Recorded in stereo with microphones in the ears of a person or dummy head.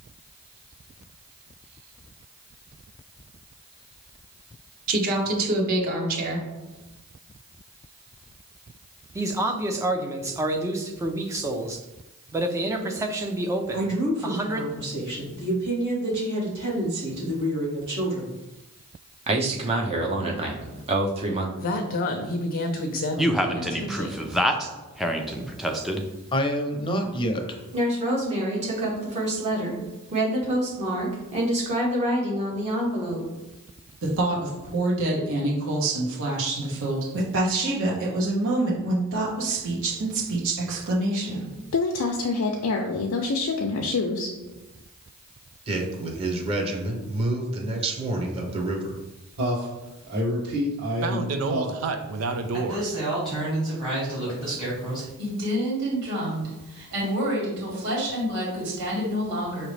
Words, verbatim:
She dropped into a big armchair. These obvious arguments are adduced for weak souls, but if the inner perception be open, I drew from the conversation the opinion that she had a tendency to the rearing of children. I used to come out here alone at night. Oh, three months. That done, he began to examine... You haven't any proof of that, Harrington protested. I am not yet. Nurse Rosemary took up the first letter, read the postmark, and described the writing on the envelope. The thought of poor dead Annie Coulson flashed into Phillips. With Bathsheba, it was a moment when thought was speech and speech exclamation. Billy tossed her head airily, though she shook in her shoes. Dick, with his regiment, moved the next morning up the river. Huff, I repeat, I found an old hut without a door. At this, they all turned in surprise to look at the scarecrows. He dinned and drummed, and worried until flesh and blood could stand it no longer.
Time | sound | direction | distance
4.9 | a woman speaking | 50° right (ahead or behind) | 1.2 m
9.2 | a man speaking | 15° right (ahead or behind) | 0.6 m
13.7 | a woman speaking | 55° right (ahead or behind) | 2.5 m
19.3 | a man speaking | 30° right (ahead or behind) | 0.8 m
21.6 | a woman speaking | 45° left (ahead or behind) | 0.6 m
23.2 | a man speaking | 5° left (ahead or behind) | 0.5 m
26.3 | a man speaking | 25° left (ahead or behind) | 0.7 m
27.7 | a woman speaking | 30° right (ahead or behind) | 1.5 m
34.0 | a woman speaking | 70° right (ahead or behind) | 1.3 m
37.1 | a woman speaking | 70° right (ahead or behind) | 1.1 m
41.7 | a woman speaking | 80° left | 0.5 m
45.7 | a man speaking | 30° right (ahead or behind) | 1.0 m
49.4 | a man speaking | 50° right (ahead or behind) | 1.3 m
51.0 | a man speaking | 75° right (ahead or behind) | 0.6 m
52.5 | a man speaking | 20° right (ahead or behind) | 2.0 m
55.2 | a woman speaking | 55° right (ahead or behind) | 1.8 m